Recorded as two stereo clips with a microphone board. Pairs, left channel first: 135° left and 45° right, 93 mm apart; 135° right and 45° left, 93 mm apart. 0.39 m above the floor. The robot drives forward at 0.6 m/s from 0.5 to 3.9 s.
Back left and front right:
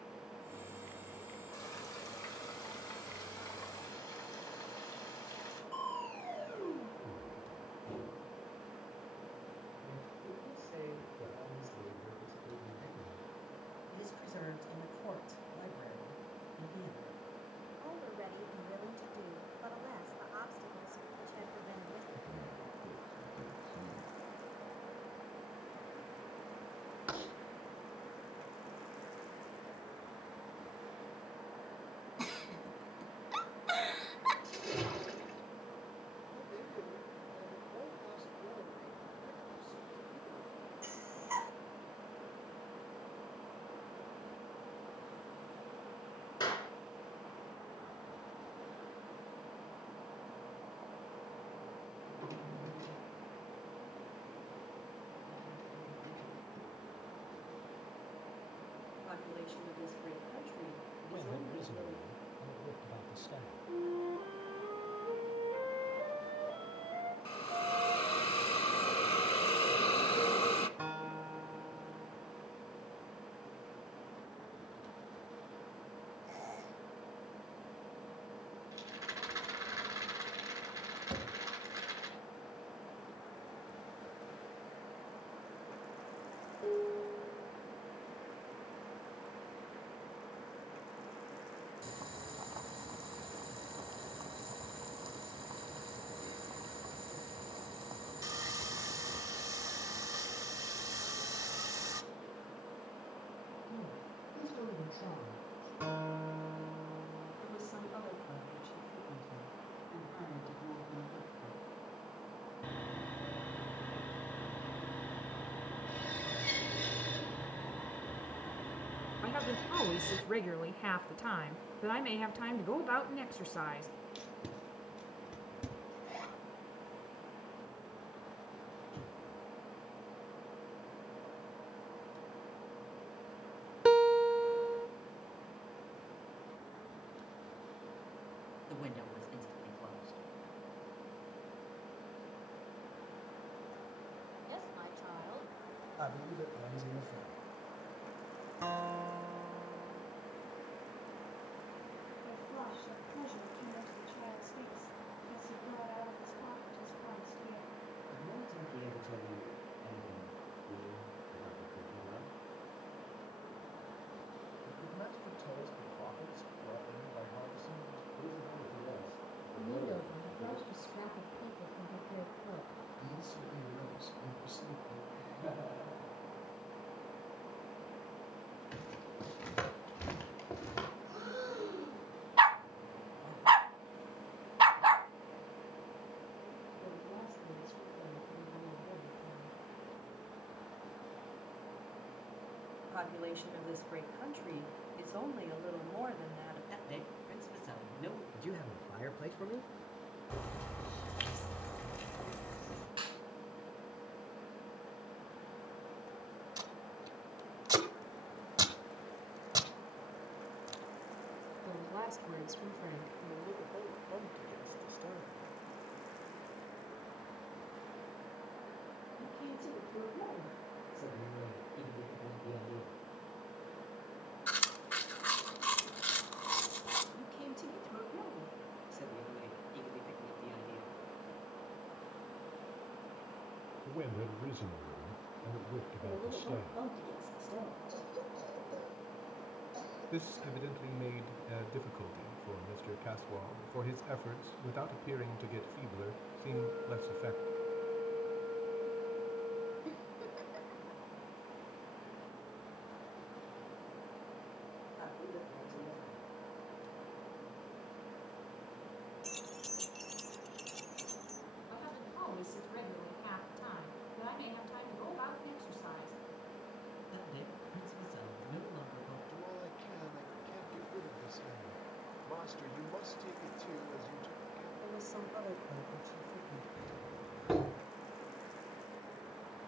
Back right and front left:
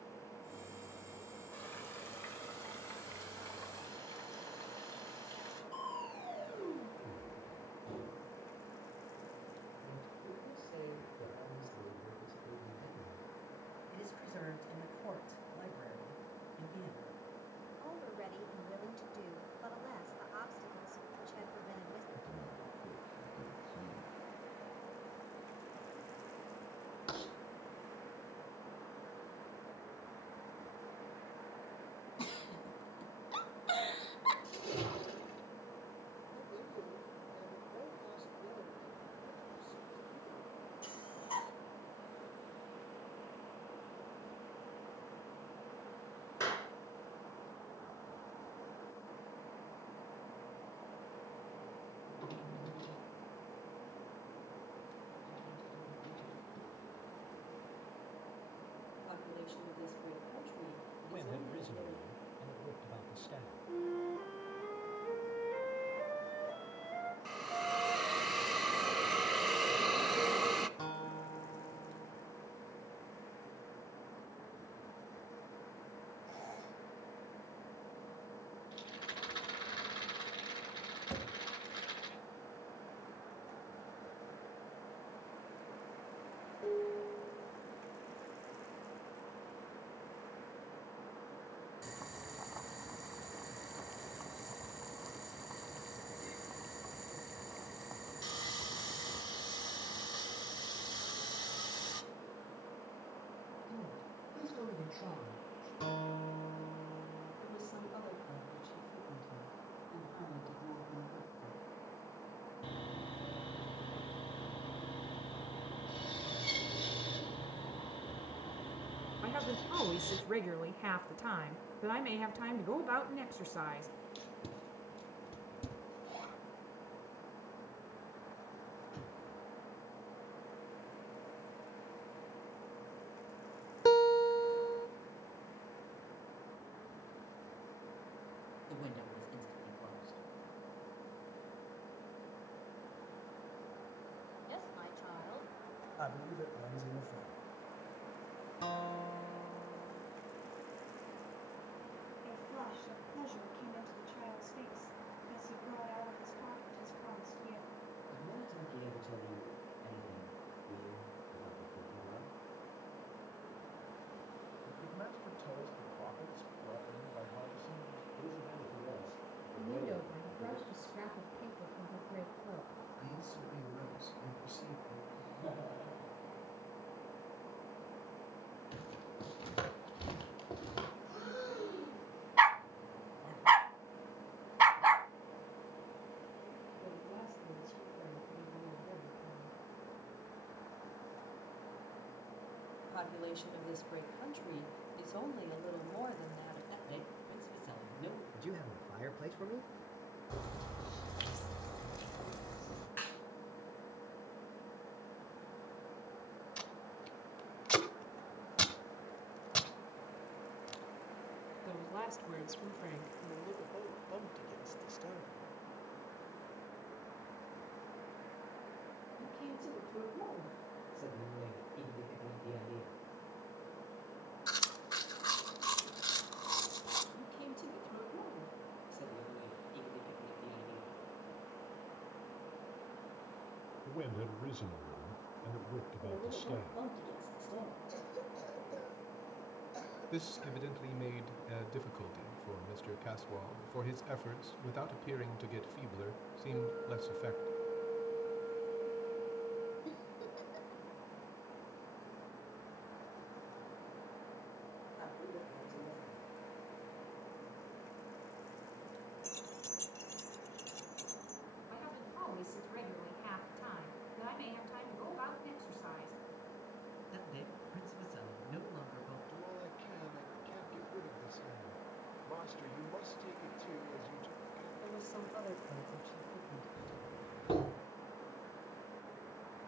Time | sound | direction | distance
1.5 | frying | 165° left | 1.6 m
5.7 | crushing | 165° right | 4.5 m
9.8 | a woman speaking | 110° right | 8.5 m
13.9 | a man speaking | 160° left | 3 m
17.8 | a woman speaking | 55° right | 1.0 m
22.1 | a man speaking | 55° right | 2.5 m
27.1 | writing | 120° right | 5 m
32.2 | a giggle | 135° right | 0.8 m
34.4 | a splash | 140° right | 7 m
36.3 | a man speaking | 145° right | 6 m
40.8 | breathing | 110° right | 2.0 m
46.4 | a clap | 165° left | 4 m
52.1 | a drawer | 100° right | 2.5 m
58.9 | a woman speaking | 150° right | 5.5 m
61.0 | a man speaking | 150° left | 1.4 m
63.7 | a flute | 55° right | 4 m
67.2 | a hiss | 135° left | 0.8 m
70.8 | a guitar | 115° right | 2.5 m
76.2 | a squeak | 100° right | 6.5 m
78.7 | a rattle | 100° right | 4 m
81.1 | a thud | 70° right | 1.4 m
86.6 | dishes clattering | 160° left | 4 m
91.8 | boiling | 40° right | 1.0 m
98.2 | sawing | 95° right | 0.9 m
103.7 | a man speaking | 125° left | 10 m
105.8 | a guitar | 115° right | 5 m
107.4 | a woman speaking | 155° right | 2 m
112.6 | sawing | 155° right | 0.7 m
119.2 | a woman speaking | 75° left | 0.9 m
124.2 | tape being pulled | 125° right | 2.5 m
125.9 | a zipper | 160° right | 7 m
128.9 | an explosion | 45° right | 1.6 m
133.8 | a guitar | 120° right | 0.6 m
138.7 | a woman speaking | 150° right | 3 m
144.5 | a woman speaking | 85° right | 1.7 m
146.0 | a man speaking | 75° right | 2.5 m
148.6 | a guitar | 105° right | 1.2 m
152.2 | a woman speaking | 140° left | 8 m
158.1 | a man speaking | 115° right | 4.5 m
164.7 | a man speaking | 160° left | 2.5 m
168.2 | a man speaking | 130° left | 7.5 m
169.6 | a woman speaking | 125° left | 2.5 m
173.0 | a man speaking | 155° left | 5.5 m
175.1 | laughter | 145° right | 3 m
178.7 | footsteps | 150° right | 4.5 m
181.1 | breathing | 90° right | 2.5 m
182.4 | a dog barking | 20° right | 0.6 m
186.8 | a woman speaking | 140° left | 10 m
192.8 | a woman speaking | 110° right | 1.8 m
196.7 | a man speaking | 150° right | 2.5 m
198.3 | a man speaking | 95° left | 1.1 m
200.3 | a bird | 165° right | 2.5 m
203.0 | a clap | 65° right | 3.5 m
206.6 | tape being pulled | 60° right | 1.2 m
211.7 | a woman speaking | 50° right | 1.6 m
213.2 | a woman speaking | 65° right | 0.9 m
219.2 | a man speaking | 125° left | 10 m
224.5 | chewing | 160° right | 0.8 m
227.2 | a man speaking | 140° right | 4 m
233.8 | a man speaking | 70° right | 0.9 m
236.0 | a woman speaking | 125° right | 5 m
237.9 | a cough | 50° right | 2.5 m
240.1 | a man speaking | 45° right | 0.9 m
246.5 | a flute | 55° right | 4.5 m
249.8 | a giggle | 120° right | 1.2 m
255.0 | a man speaking | 175° left | 6.5 m
259.2 | keys jangling | 145° right | 0.5 m
261.7 | a woman speaking | 160° left | 4 m
267.1 | a man speaking | 145° left | 3.5 m
269.3 | a man speaking | straight behind | 0.8 m
274.8 | a woman speaking | 70° right | 1.4 m
276.8 | a doorbell | 130° right | 6.5 m